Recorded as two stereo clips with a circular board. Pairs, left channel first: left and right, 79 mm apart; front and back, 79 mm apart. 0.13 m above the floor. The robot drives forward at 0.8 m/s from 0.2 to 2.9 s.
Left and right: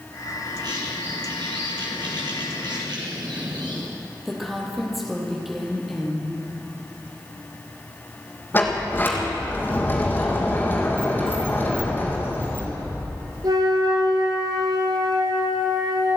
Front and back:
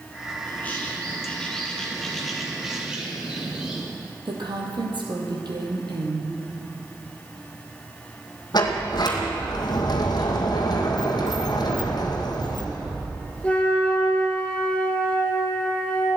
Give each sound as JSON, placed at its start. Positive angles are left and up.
{"t": 0.5, "sound": "a bird", "azimuth_deg": -65, "distance_m": 4.0}
{"t": 4.2, "sound": "a woman speaking", "azimuth_deg": 180, "distance_m": 3.5}
{"t": 8.5, "sound": "a sliding door", "azimuth_deg": 25, "distance_m": 2.0}
{"t": 13.4, "sound": "a flute", "azimuth_deg": -70, "distance_m": 2.0}